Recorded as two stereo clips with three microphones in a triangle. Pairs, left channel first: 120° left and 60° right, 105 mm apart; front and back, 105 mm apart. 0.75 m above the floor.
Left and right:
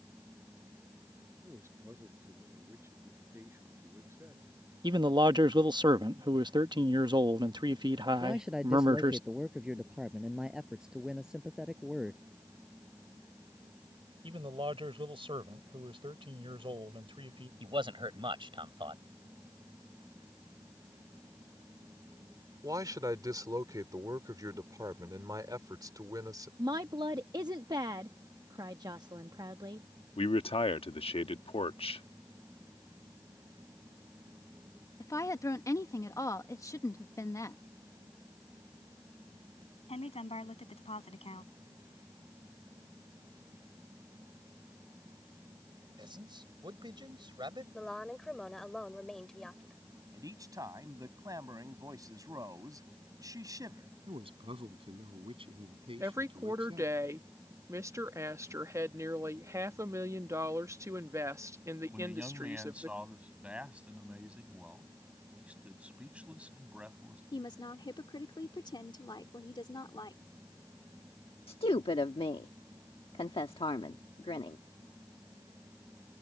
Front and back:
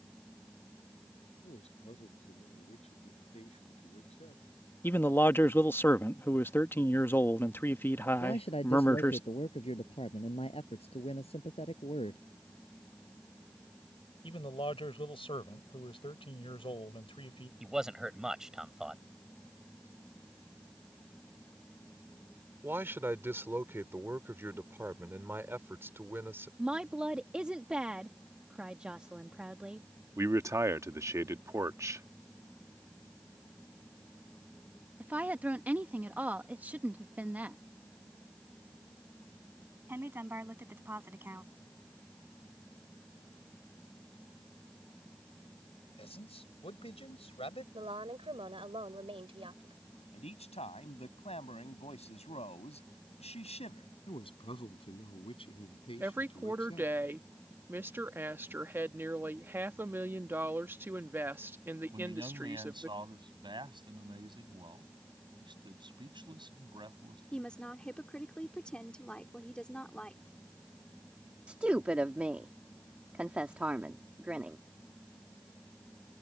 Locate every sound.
1.4 s a man speaking: 5° left
4.8 s a man speaking: 60° right
8.2 s a man speaking: 25° left
14.2 s a man speaking: 30° right
17.6 s a man speaking: 95° right
22.6 s a man speaking: 110° right
26.6 s a woman speaking: 100° right
30.2 s a man speaking: 120° left
35.0 s a woman speaking: 120° left
39.9 s a woman speaking: 110° left
46.0 s a man speaking: 20° right
47.7 s a woman speaking: 155° right
50.1 s a man speaking: 5° right
54.1 s a man speaking: 30° right
56.0 s a woman speaking: 115° right
61.9 s a man speaking: 140° right
67.3 s a woman speaking: 80° left
71.5 s a woman speaking: 105° left